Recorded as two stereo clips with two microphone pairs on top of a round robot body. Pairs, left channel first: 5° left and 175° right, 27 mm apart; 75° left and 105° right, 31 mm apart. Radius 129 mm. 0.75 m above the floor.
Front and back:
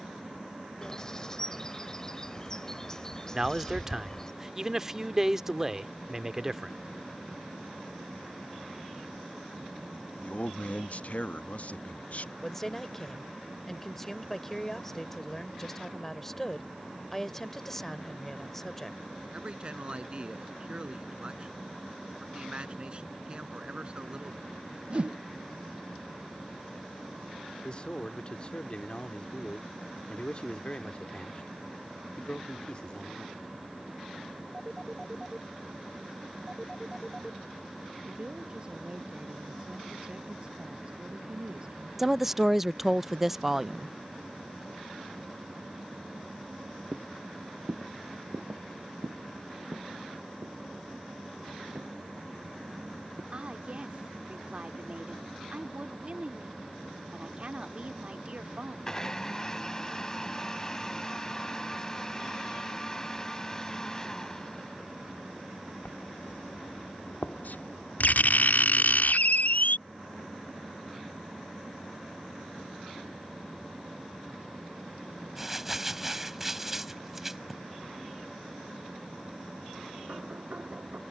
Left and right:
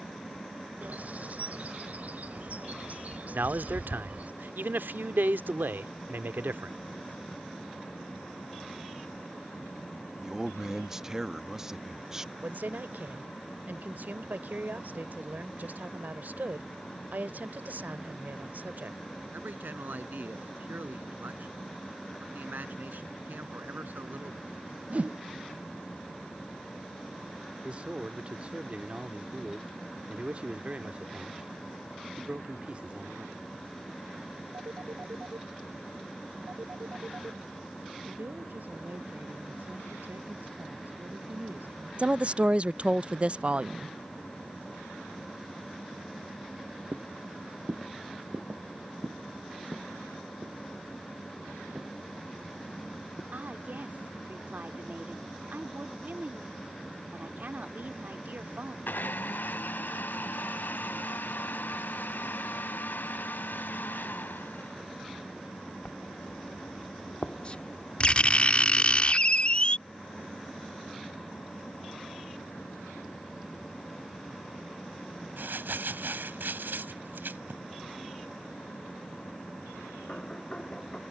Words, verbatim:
Now is their time. Even a few days' delay may make a difference. The old man's terror must have been extreme. Wednesday night came, and consumed by curiosity to learn just how the matter stood, I attempted to sound Henriette on the subject. Every general idea is purely intellectual. Let the imagination camp for ever so little. His sword, which had served him in all his duels, and to which he was very much attached, he broke in pieces on the way. The village is located in several sacred spots where we can use. Some of the stories were told for this volume. Ah, yes, replied the maiden. I would willingly, but I cannot leave my dear father.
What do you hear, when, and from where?
0.8 s a bird: 65° right
3.3 s a man speaking: 100° right
10.2 s a man speaking: 25° right
12.4 s a woman speaking: 75° right
19.3 s a man speaking: 120° right
24.9 s a whoosh: 145° right
27.6 s a man speaking: 50° right
34.5 s a phone ringing: 95° right
38.1 s a woman speaking: 120° right
42.0 s a woman speaking: 120° right
46.9 s footsteps: 110° right; by 53.2 s 145° right
53.3 s a woman speaking: 130° right
58.9 s a blender: 75° left
65.8 s writing: 25° left
75.4 s crumpling: 95° right
80.1 s knocking: 140° left